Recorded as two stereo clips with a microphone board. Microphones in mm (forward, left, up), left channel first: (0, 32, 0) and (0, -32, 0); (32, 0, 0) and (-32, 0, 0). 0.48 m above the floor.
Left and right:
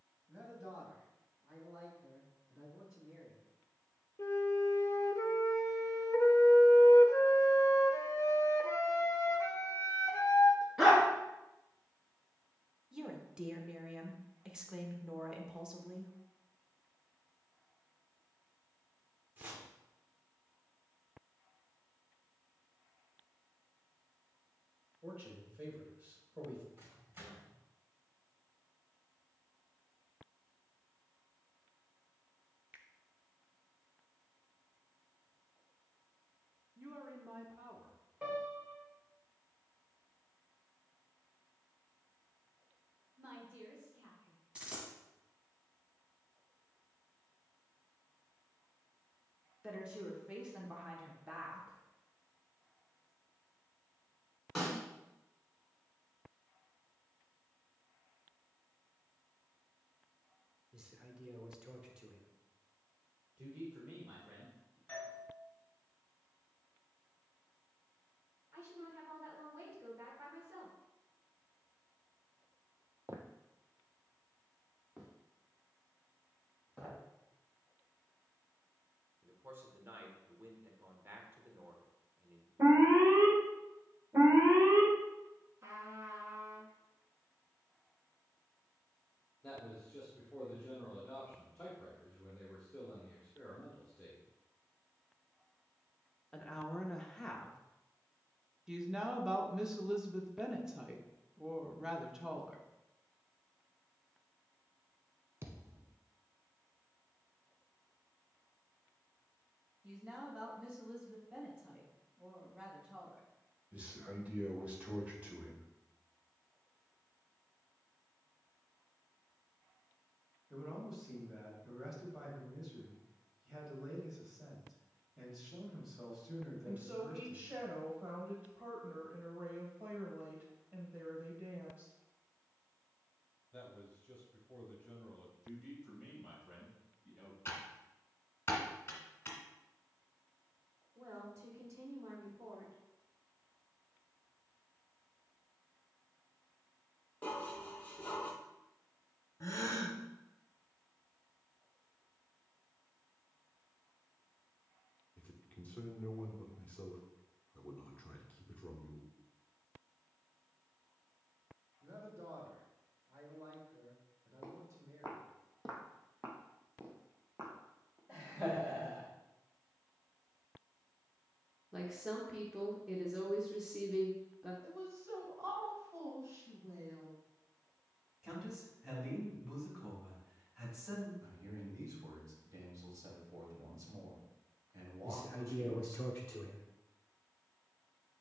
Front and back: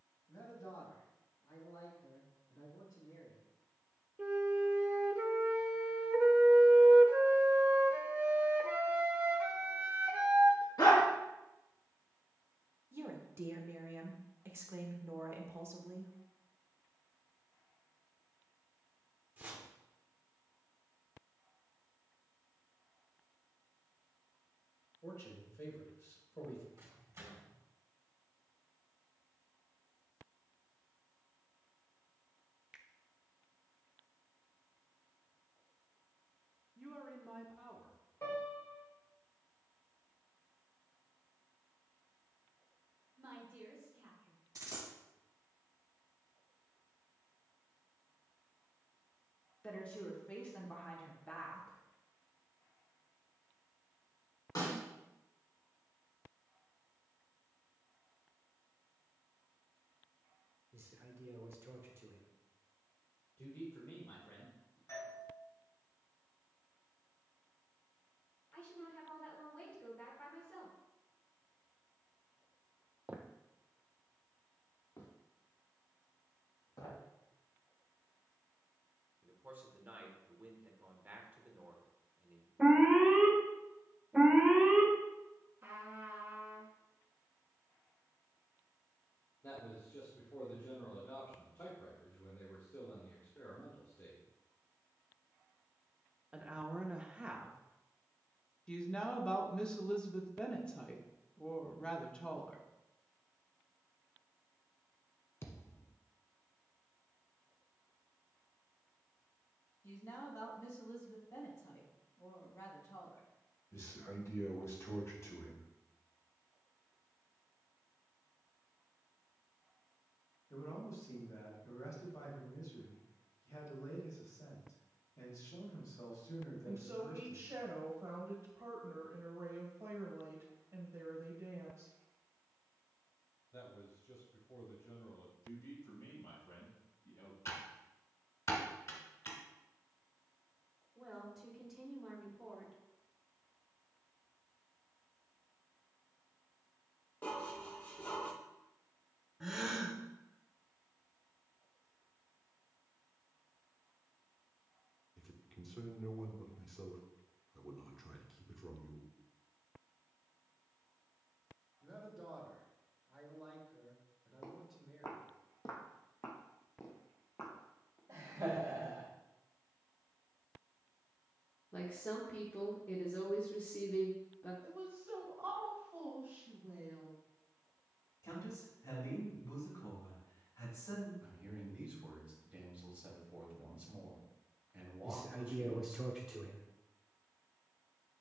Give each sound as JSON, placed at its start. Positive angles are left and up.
{"t": 0.3, "sound": "a man speaking", "azimuth_deg": -20, "distance_m": 2.5}
{"t": 4.2, "sound": "a flute", "azimuth_deg": 120, "distance_m": 0.8}
{"t": 10.8, "sound": "a dog barking", "azimuth_deg": -5, "distance_m": 1.8}
{"t": 12.9, "sound": "a woman speaking", "azimuth_deg": -165, "distance_m": 0.9}
{"t": 19.4, "sound": "a whoosh", "azimuth_deg": -135, "distance_m": 1.0}
{"t": 25.0, "sound": "a man speaking", "azimuth_deg": -30, "distance_m": 2.0}
{"t": 26.8, "sound": "a microwave", "azimuth_deg": -140, "distance_m": 2.5}
{"t": 32.7, "sound": "a finger snap", "azimuth_deg": -110, "distance_m": 0.5}
{"t": 36.8, "sound": "a woman speaking", "azimuth_deg": -95, "distance_m": 0.7}
{"t": 38.2, "sound": "a piano", "azimuth_deg": -20, "distance_m": 1.9}
{"t": 43.2, "sound": "a woman speaking", "azimuth_deg": -135, "distance_m": 1.4}
{"t": 44.5, "sound": "a dropped coin", "azimuth_deg": -160, "distance_m": 1.6}
{"t": 49.6, "sound": "a woman speaking", "azimuth_deg": -30, "distance_m": 1.0}
{"t": 54.5, "sound": "a snare drum", "azimuth_deg": 5, "distance_m": 3.0}
{"t": 60.7, "sound": "a man speaking", "azimuth_deg": -160, "distance_m": 1.1}
{"t": 63.4, "sound": "a man speaking", "azimuth_deg": -25, "distance_m": 1.4}
{"t": 64.9, "sound": "a doorbell", "azimuth_deg": 20, "distance_m": 3.0}
{"t": 68.5, "sound": "a woman speaking", "azimuth_deg": -50, "distance_m": 1.8}
{"t": 73.1, "sound": "footsteps", "azimuth_deg": -130, "distance_m": 0.7}
{"t": 79.2, "sound": "a man speaking", "azimuth_deg": -130, "distance_m": 1.2}
{"t": 82.6, "sound": "an alarm", "azimuth_deg": -110, "distance_m": 2.0}
{"t": 85.6, "sound": "a trumpet", "azimuth_deg": -130, "distance_m": 2.0}
{"t": 89.4, "sound": "a man speaking", "azimuth_deg": 20, "distance_m": 1.4}
{"t": 96.3, "sound": "a woman speaking", "azimuth_deg": 150, "distance_m": 0.7}
{"t": 98.7, "sound": "a woman speaking", "azimuth_deg": -30, "distance_m": 0.7}
{"t": 105.4, "sound": "a thud", "azimuth_deg": -45, "distance_m": 0.9}
{"t": 109.8, "sound": "a woman speaking", "azimuth_deg": -20, "distance_m": 2.5}
{"t": 113.7, "sound": "a man speaking", "azimuth_deg": -25, "distance_m": 2.0}
{"t": 120.5, "sound": "a man speaking", "azimuth_deg": -5, "distance_m": 2.5}
{"t": 126.7, "sound": "a woman speaking", "azimuth_deg": -150, "distance_m": 2.5}
{"t": 133.5, "sound": "a man speaking", "azimuth_deg": 25, "distance_m": 1.9}
{"t": 135.4, "sound": "a man speaking", "azimuth_deg": -15, "distance_m": 3.0}
{"t": 137.4, "sound": "typing on a keyboard", "azimuth_deg": 40, "distance_m": 1.4}
{"t": 140.9, "sound": "a woman speaking", "azimuth_deg": -95, "distance_m": 2.0}
{"t": 147.2, "sound": "dishes clattering", "azimuth_deg": 45, "distance_m": 0.8}
{"t": 149.4, "sound": "a gasp", "azimuth_deg": 95, "distance_m": 1.0}
{"t": 155.2, "sound": "a man speaking", "azimuth_deg": 85, "distance_m": 1.1}
{"t": 161.8, "sound": "a man speaking", "azimuth_deg": -95, "distance_m": 1.9}
{"t": 164.4, "sound": "footsteps", "azimuth_deg": 35, "distance_m": 1.4}
{"t": 168.1, "sound": "laughter", "azimuth_deg": -160, "distance_m": 1.9}
{"t": 171.7, "sound": "a woman speaking", "azimuth_deg": -15, "distance_m": 0.9}
{"t": 174.6, "sound": "a woman speaking", "azimuth_deg": -140, "distance_m": 2.5}
{"t": 178.2, "sound": "a man speaking", "azimuth_deg": -5, "distance_m": 3.5}
{"t": 181.2, "sound": "a man speaking", "azimuth_deg": -115, "distance_m": 2.0}
{"t": 185.0, "sound": "a man speaking", "azimuth_deg": 95, "distance_m": 1.1}